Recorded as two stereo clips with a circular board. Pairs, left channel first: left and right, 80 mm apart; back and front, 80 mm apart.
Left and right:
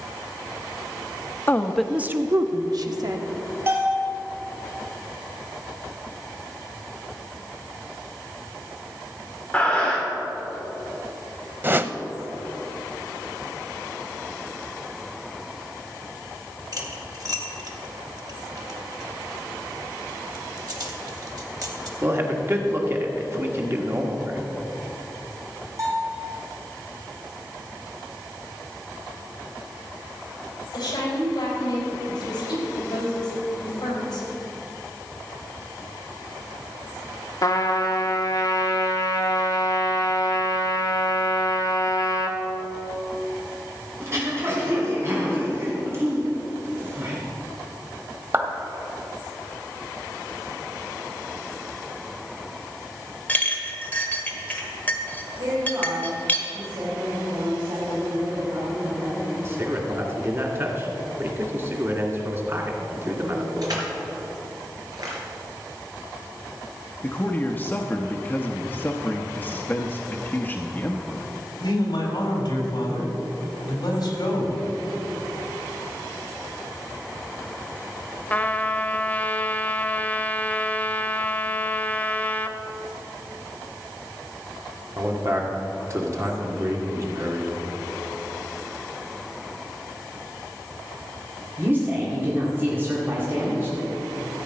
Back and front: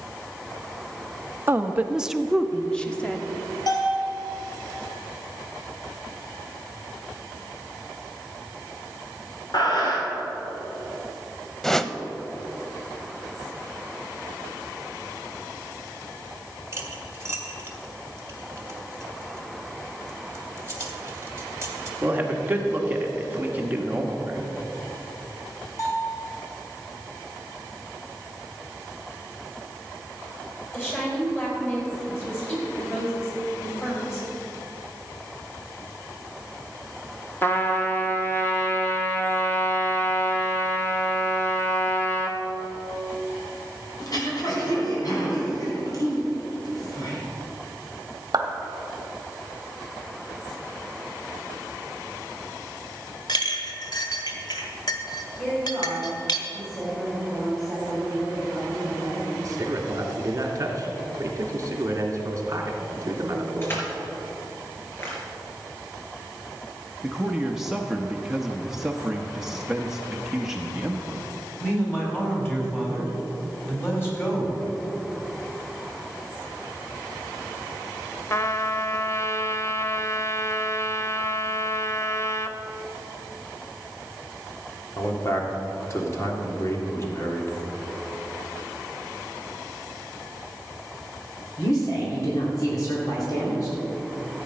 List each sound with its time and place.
1.5 s a woman speaking: 40° left, 0.6 m; by 3.6 s 110° right, 1.7 m
3.7 s a bell: 150° right, 3 m
9.5 s breathing: 165° left, 2 m
11.6 s a whoosh: 105° right, 0.5 m
16.7 s cutlery clinking: 55° right, 1.6 m
22.0 s a man speaking: 55° right, 1.5 m
25.8 s a bell: 135° right, 3 m
30.7 s a woman speaking: 115° left, 4.5 m
37.4 s a trumpet: 120° left, 1.2 m
44.0 s throat clearing: 145° right, 4 m
48.3 s a clap: 35° right, 1.4 m
53.3 s a clink: 160° left, 1.5 m
55.4 s a woman speaking: 100° right, 4.5 m
59.4 s a man speaking: 40° right, 2 m
63.6 s crushing: 120° right, 3.5 m
67.0 s a man speaking: 70° left, 0.8 m
71.6 s a man speaking: 120° left, 4 m
78.3 s a trumpet: 150° left, 0.6 m
85.0 s a man speaking: 135° right, 1.7 m
91.6 s a woman speaking: 150° right, 2.5 m